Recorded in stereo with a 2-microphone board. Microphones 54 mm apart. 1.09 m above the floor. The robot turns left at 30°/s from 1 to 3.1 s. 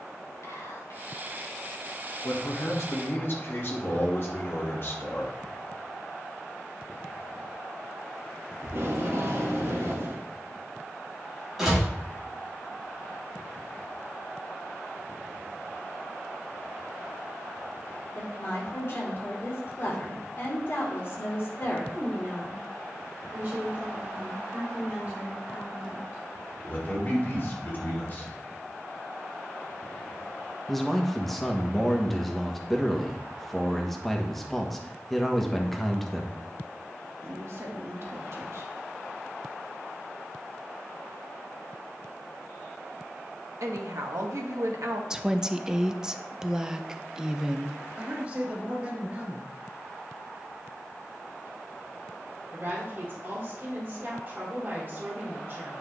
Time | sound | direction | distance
0.4 | whispering | 90° left | 4 m
2.2 | a man speaking | 70° left (ahead or behind) | 2.5 m
8.6 | tape being pulled | 55° right (ahead or behind) | 3 m
11.6 | a door slam | 10° right (ahead or behind) | 5 m
18.1 | a woman speaking | 40° left (ahead or behind) | 3.5 m
21.9 | a woman speaking | 30° right (ahead or behind) | 4 m
26.6 | a man speaking | 40° left (ahead or behind) | 3.5 m
30.7 | a man speaking | 5° left (ahead or behind) | 1.4 m
37.2 | a woman speaking | 60° right (ahead or behind) | 2.5 m
43.6 | a woman speaking | 80° right | 1.4 m
45.1 | a woman speaking | 10° right (ahead or behind) | 0.7 m
48.0 | a man speaking | 20° right (ahead or behind) | 4.5 m
52.5 | a woman speaking | 35° right (ahead or behind) | 3.5 m